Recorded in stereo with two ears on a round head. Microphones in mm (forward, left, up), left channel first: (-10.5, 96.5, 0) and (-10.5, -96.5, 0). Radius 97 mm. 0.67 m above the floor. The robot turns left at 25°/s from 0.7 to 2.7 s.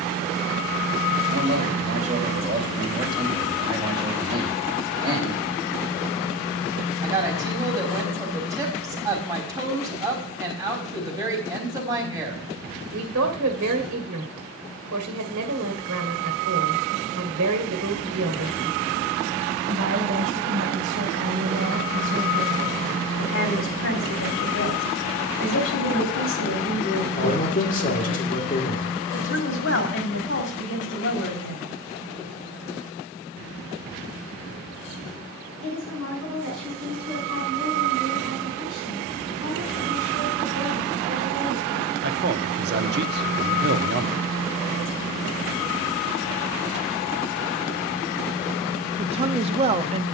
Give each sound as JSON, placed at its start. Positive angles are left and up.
{"t": 1.3, "sound": "a man speaking", "azimuth_deg": -120, "distance_m": 4.0}
{"t": 7.0, "sound": "a woman speaking", "side_deg": -15, "distance_m": 4.0}
{"t": 12.9, "sound": "a woman speaking", "side_deg": -65, "distance_m": 1.8}
{"t": 19.6, "sound": "a woman speaking", "side_deg": -60, "distance_m": 2.0}
{"t": 23.2, "sound": "a woman speaking", "side_deg": 65, "distance_m": 1.9}
{"t": 27.2, "sound": "a man speaking", "side_deg": 35, "distance_m": 2.0}
{"t": 29.1, "sound": "a woman speaking", "side_deg": 60, "distance_m": 2.0}
{"t": 35.6, "sound": "a woman speaking", "side_deg": 70, "distance_m": 5.0}
{"t": 42.0, "sound": "a man speaking", "side_deg": -50, "distance_m": 0.9}
{"t": 49.0, "sound": "a woman speaking", "side_deg": -30, "distance_m": 0.6}